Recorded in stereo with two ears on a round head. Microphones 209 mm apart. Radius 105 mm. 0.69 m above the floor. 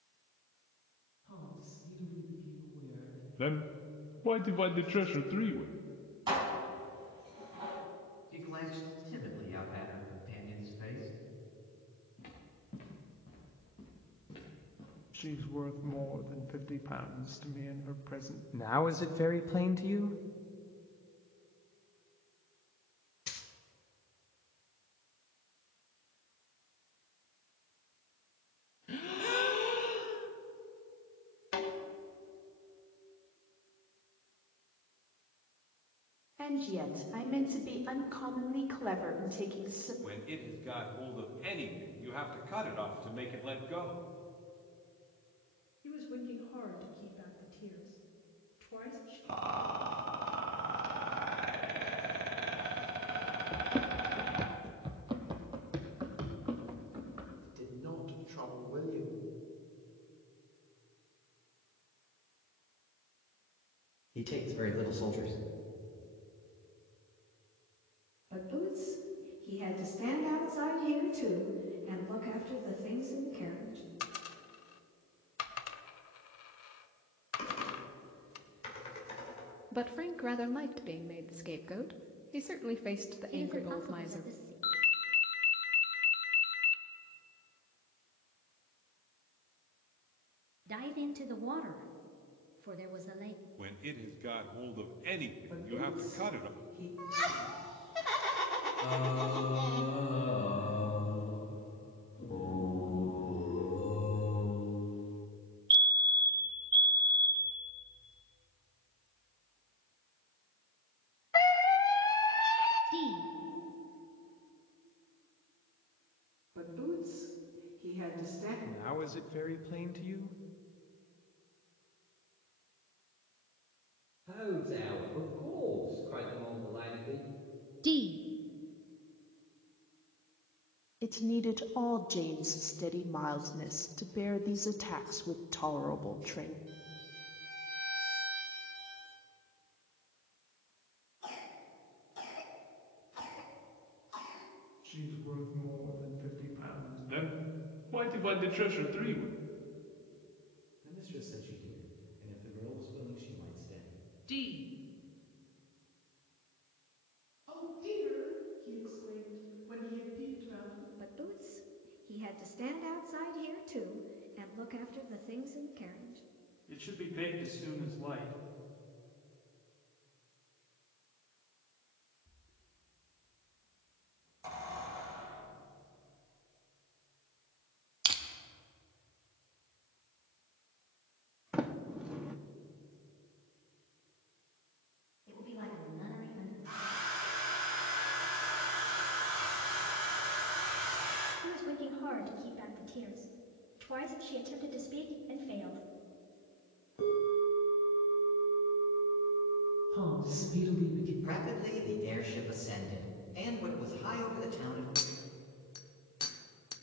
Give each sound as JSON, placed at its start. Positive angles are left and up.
{"t": 1.2, "sound": "a woman speaking", "side_deg": 45, "distance_m": 4.5}
{"t": 3.4, "sound": "a man speaking", "side_deg": 25, "distance_m": 0.5}
{"t": 6.3, "sound": "dishes clattering", "side_deg": -20, "distance_m": 4.0}
{"t": 8.3, "sound": "a man speaking", "side_deg": 75, "distance_m": 4.5}
{"t": 12.2, "sound": "footsteps", "side_deg": 35, "distance_m": 3.5}
{"t": 15.1, "sound": "a woman speaking", "side_deg": 10, "distance_m": 0.8}
{"t": 18.5, "sound": "a man speaking", "side_deg": 10, "distance_m": 0.5}
{"t": 23.3, "sound": "a dropped coin", "side_deg": 45, "distance_m": 1.2}
{"t": 28.9, "sound": "a gasp", "side_deg": 35, "distance_m": 0.9}
{"t": 31.5, "sound": "a snare drum", "side_deg": 65, "distance_m": 1.7}
{"t": 36.4, "sound": "a woman speaking", "side_deg": -5, "distance_m": 1.9}
{"t": 40.0, "sound": "a man speaking", "side_deg": -5, "distance_m": 1.6}
{"t": 45.8, "sound": "a woman speaking", "side_deg": 60, "distance_m": 1.6}
{"t": 49.3, "sound": "a rattle", "side_deg": -45, "distance_m": 1.5}
{"t": 53.5, "sound": "running footsteps", "side_deg": 0, "distance_m": 0.9}
{"t": 57.4, "sound": "a woman speaking", "side_deg": -65, "distance_m": 2.5}
{"t": 64.2, "sound": "a man speaking", "side_deg": 25, "distance_m": 3.0}
{"t": 68.3, "sound": "a woman speaking", "side_deg": -30, "distance_m": 4.5}
{"t": 74.0, "sound": "a dropped coin", "side_deg": 70, "distance_m": 0.9}
{"t": 77.4, "sound": "typing on a keyboard", "side_deg": 25, "distance_m": 2.5}
{"t": 79.7, "sound": "a woman speaking", "side_deg": -5, "distance_m": 0.7}
{"t": 83.3, "sound": "a woman speaking", "side_deg": -40, "distance_m": 0.9}
{"t": 84.6, "sound": "a ringtone", "side_deg": 35, "distance_m": 0.6}
{"t": 90.7, "sound": "a woman speaking", "side_deg": -40, "distance_m": 0.9}
{"t": 93.6, "sound": "a man speaking", "side_deg": -35, "distance_m": 0.7}
{"t": 95.5, "sound": "a woman speaking", "side_deg": -10, "distance_m": 3.0}
{"t": 97.0, "sound": "laughter", "side_deg": 0, "distance_m": 1.5}
{"t": 98.8, "sound": "singing", "side_deg": 30, "distance_m": 0.8}
{"t": 105.7, "sound": "a fire alarm", "side_deg": -20, "distance_m": 1.6}
{"t": 111.3, "sound": "a scream", "side_deg": 15, "distance_m": 1.5}
{"t": 112.9, "sound": "a woman speaking", "side_deg": -25, "distance_m": 0.6}
{"t": 116.5, "sound": "a woman speaking", "side_deg": -60, "distance_m": 1.7}
{"t": 118.7, "sound": "a man speaking", "side_deg": 35, "distance_m": 0.7}
{"t": 124.3, "sound": "a man speaking", "side_deg": -10, "distance_m": 1.9}
{"t": 127.8, "sound": "a woman speaking", "side_deg": -20, "distance_m": 0.5}
{"t": 131.0, "sound": "a woman speaking", "side_deg": 10, "distance_m": 0.7}
{"t": 136.7, "sound": "a violin", "side_deg": -55, "distance_m": 3.5}
{"t": 141.2, "sound": "a cough", "side_deg": 65, "distance_m": 3.5}
{"t": 144.8, "sound": "a woman speaking", "side_deg": -45, "distance_m": 4.5}
{"t": 147.1, "sound": "a man speaking", "side_deg": -35, "distance_m": 1.6}
{"t": 150.8, "sound": "a man speaking", "side_deg": -35, "distance_m": 2.0}
{"t": 154.3, "sound": "a woman speaking", "side_deg": 70, "distance_m": 1.7}
{"t": 157.5, "sound": "a woman speaking", "side_deg": -40, "distance_m": 5.5}
{"t": 161.0, "sound": "a woman speaking", "side_deg": -40, "distance_m": 0.9}
{"t": 166.7, "sound": "a man speaking", "side_deg": 5, "distance_m": 1.8}
{"t": 172.3, "sound": "a squeak", "side_deg": -15, "distance_m": 3.5}
{"t": 178.1, "sound": "crushing", "side_deg": -20, "distance_m": 0.8}
{"t": 181.5, "sound": "a sliding door", "side_deg": -5, "distance_m": 0.7}
{"t": 185.3, "sound": "a woman speaking", "side_deg": 25, "distance_m": 5.0}
{"t": 186.7, "sound": "a hair dryer", "side_deg": -40, "distance_m": 6.0}
{"t": 191.4, "sound": "a woman speaking", "side_deg": -55, "distance_m": 2.0}
{"t": 197.0, "sound": "a bell", "side_deg": 40, "distance_m": 3.5}
{"t": 199.9, "sound": "a woman speaking", "side_deg": -35, "distance_m": 4.0}
{"t": 201.2, "sound": "a man speaking", "side_deg": 30, "distance_m": 4.5}
{"t": 204.9, "sound": "a clink", "side_deg": 20, "distance_m": 1.0}